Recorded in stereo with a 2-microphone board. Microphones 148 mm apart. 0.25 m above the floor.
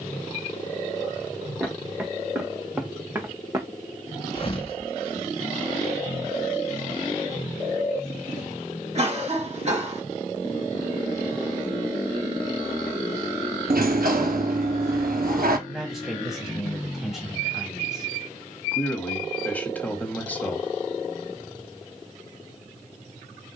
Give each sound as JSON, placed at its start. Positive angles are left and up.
{"t": 1.6, "sound": "footsteps", "side_deg": -5, "distance_m": 2.5}
{"t": 4.3, "sound": "a thud", "side_deg": 40, "distance_m": 0.7}
{"t": 8.9, "sound": "a cough", "side_deg": -50, "distance_m": 1.8}
{"t": 13.7, "sound": "a sliding door", "side_deg": -85, "distance_m": 1.1}
{"t": 15.7, "sound": "a man speaking", "side_deg": -5, "distance_m": 1.9}
{"t": 18.7, "sound": "a man speaking", "side_deg": 10, "distance_m": 1.1}